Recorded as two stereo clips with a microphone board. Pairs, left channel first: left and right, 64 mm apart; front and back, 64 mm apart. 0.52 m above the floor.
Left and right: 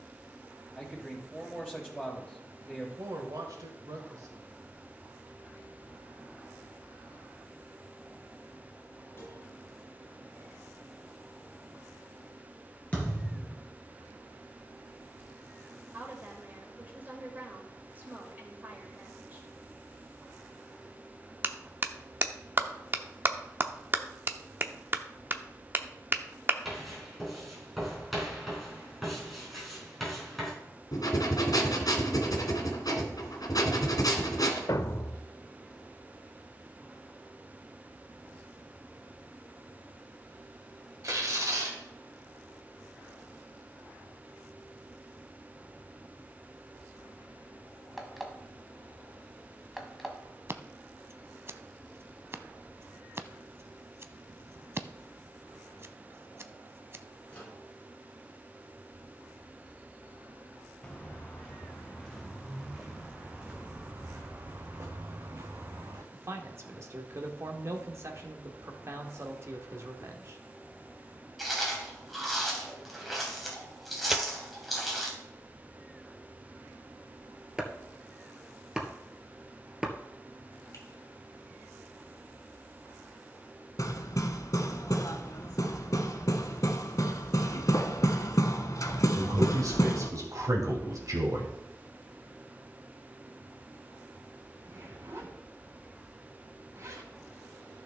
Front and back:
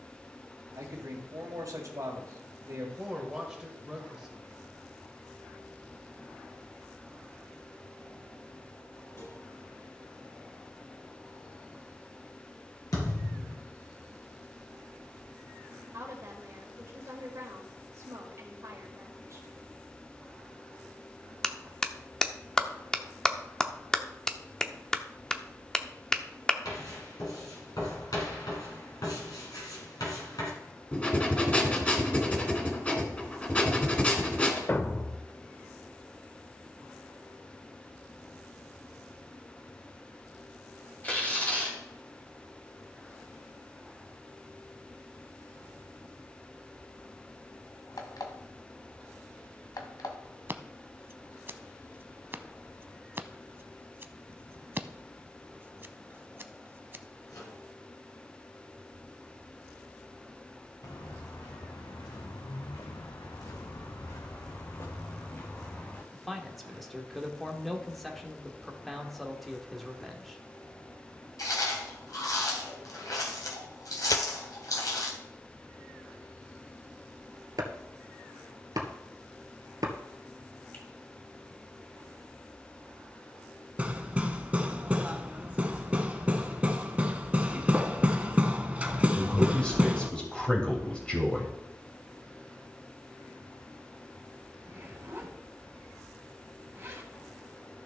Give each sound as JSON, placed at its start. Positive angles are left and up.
{"t": 0.8, "sound": "a man speaking", "azimuth_deg": 180, "distance_m": 2.5}
{"t": 3.0, "sound": "a man speaking", "azimuth_deg": -100, "distance_m": 2.5}
{"t": 9.2, "sound": "a guitar", "azimuth_deg": 40, "distance_m": 6.0}
{"t": 12.9, "sound": "a thud", "azimuth_deg": 20, "distance_m": 4.5}
{"t": 15.9, "sound": "a woman speaking", "azimuth_deg": -150, "distance_m": 2.5}
{"t": 21.4, "sound": "a clap", "azimuth_deg": -70, "distance_m": 0.7}
{"t": 26.6, "sound": "writing", "azimuth_deg": 0, "distance_m": 4.0}
{"t": 30.9, "sound": "breathing", "azimuth_deg": 70, "distance_m": 2.0}
{"t": 34.7, "sound": "a thud", "azimuth_deg": 60, "distance_m": 0.6}
{"t": 41.0, "sound": "tearing paper", "azimuth_deg": -65, "distance_m": 3.0}
{"t": 48.0, "sound": "an alarm clock", "azimuth_deg": 0, "distance_m": 1.6}
{"t": 50.5, "sound": "scissors", "azimuth_deg": -130, "distance_m": 0.6}
{"t": 57.3, "sound": "a microwave", "azimuth_deg": 20, "distance_m": 4.5}
{"t": 60.8, "sound": "footsteps", "azimuth_deg": 20, "distance_m": 2.5}
{"t": 66.1, "sound": "a man speaking", "azimuth_deg": -85, "distance_m": 1.2}
{"t": 71.4, "sound": "chewing", "azimuth_deg": 0, "distance_m": 3.0}
{"t": 74.1, "sound": "tearing paper", "azimuth_deg": -10, "distance_m": 0.8}
{"t": 77.6, "sound": "chopping", "azimuth_deg": -170, "distance_m": 1.7}
{"t": 80.7, "sound": "a finger snap", "azimuth_deg": 60, "distance_m": 3.0}
{"t": 83.8, "sound": "hammering", "azimuth_deg": 115, "distance_m": 1.0}
{"t": 89.2, "sound": "a man speaking", "azimuth_deg": -70, "distance_m": 2.5}
{"t": 94.6, "sound": "a zipper", "azimuth_deg": -125, "distance_m": 2.5}